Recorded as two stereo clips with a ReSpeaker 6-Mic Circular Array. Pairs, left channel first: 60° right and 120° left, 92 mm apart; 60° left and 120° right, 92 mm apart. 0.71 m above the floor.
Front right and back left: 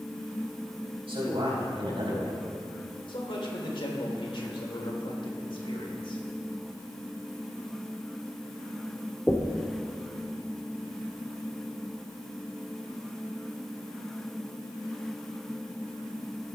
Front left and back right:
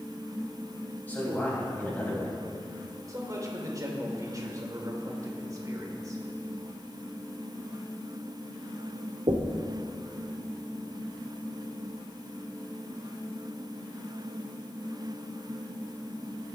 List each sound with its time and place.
1.1 s a man speaking: 135° left, 5 m
3.1 s a man speaking: 70° right, 2.5 m
9.3 s knocking: 140° right, 1.0 m